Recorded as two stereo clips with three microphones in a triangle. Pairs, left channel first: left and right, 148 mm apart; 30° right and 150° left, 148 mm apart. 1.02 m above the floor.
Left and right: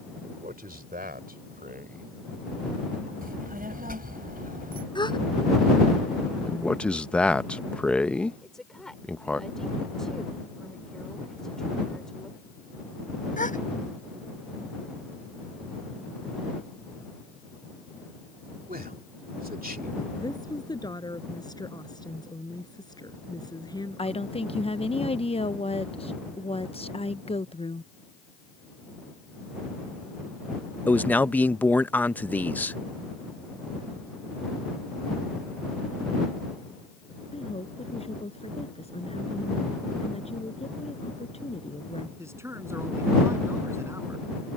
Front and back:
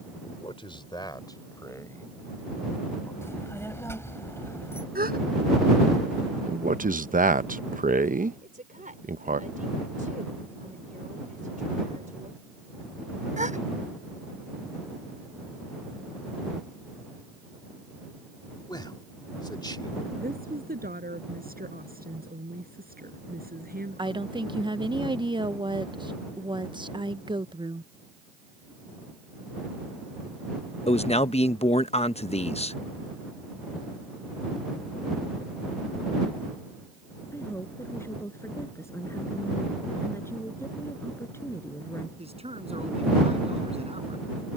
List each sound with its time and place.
0.2 s a man speaking: 75° right; by 3.1 s 110° right
3.2 s a child speaking: 105° right
5.0 s a gasp: 150° left
6.5 s a man speaking: 170° left
8.4 s a woman speaking: 175° left
13.4 s a gasp: 115° left
18.7 s a man speaking: 90° right
20.2 s a woman speaking: 155° left
24.0 s a woman speaking: 110° left
30.9 s a man speaking: 10° left
37.3 s a woman speaking: 45° left
42.2 s a man speaking: 160° right